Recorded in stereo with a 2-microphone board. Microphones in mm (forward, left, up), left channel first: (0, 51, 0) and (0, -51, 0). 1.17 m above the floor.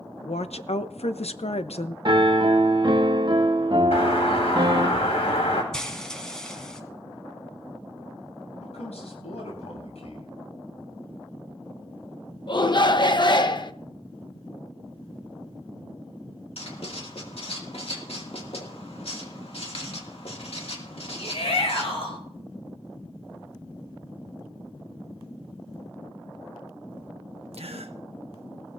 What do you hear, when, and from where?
0.2 s a woman speaking: 80° left, 0.8 m
2.0 s a piano: 50° right (ahead or behind), 0.8 m
3.9 s a doorbell: 70° left (ahead or behind), 3.5 m
5.7 s frying: 5° left (ahead or behind), 1.6 m
8.6 s a man speaking: 85° left, 8 m
12.5 s a shout: 45° left (ahead or behind), 0.8 m
16.6 s writing: 70° left (ahead or behind), 2 m
21.2 s a shout: 70° left (ahead or behind), 6.5 m
27.5 s a gasp: 75° right (ahead or behind), 0.9 m